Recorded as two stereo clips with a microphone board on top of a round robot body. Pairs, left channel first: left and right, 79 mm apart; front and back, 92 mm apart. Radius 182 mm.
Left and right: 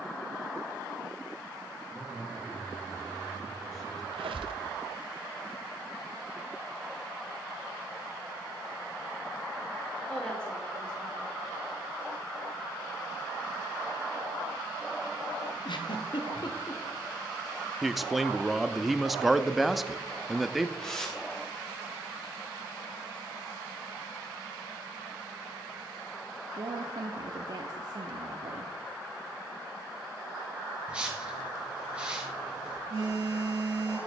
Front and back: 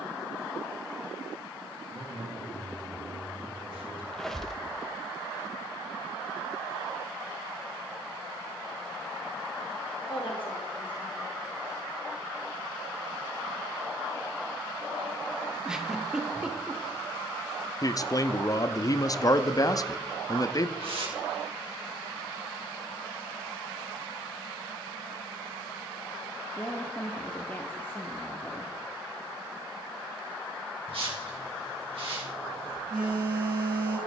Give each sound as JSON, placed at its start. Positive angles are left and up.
{"t": 1.9, "sound": "a man speaking", "azimuth_deg": 180, "distance_m": 4.0}
{"t": 4.1, "sound": "a squeak", "azimuth_deg": -85, "distance_m": 0.6}
{"t": 10.1, "sound": "a woman speaking", "azimuth_deg": 15, "distance_m": 2.0}
{"t": 15.7, "sound": "a giggle", "azimuth_deg": 100, "distance_m": 1.3}
{"t": 17.8, "sound": "a man speaking", "azimuth_deg": 0, "distance_m": 0.8}
{"t": 20.8, "sound": "a whoosh", "azimuth_deg": 175, "distance_m": 3.0}
{"t": 26.6, "sound": "a woman speaking", "azimuth_deg": -65, "distance_m": 1.2}
{"t": 30.9, "sound": "a whoosh", "azimuth_deg": -165, "distance_m": 3.5}
{"t": 32.9, "sound": "a phone buzzing", "azimuth_deg": -130, "distance_m": 4.0}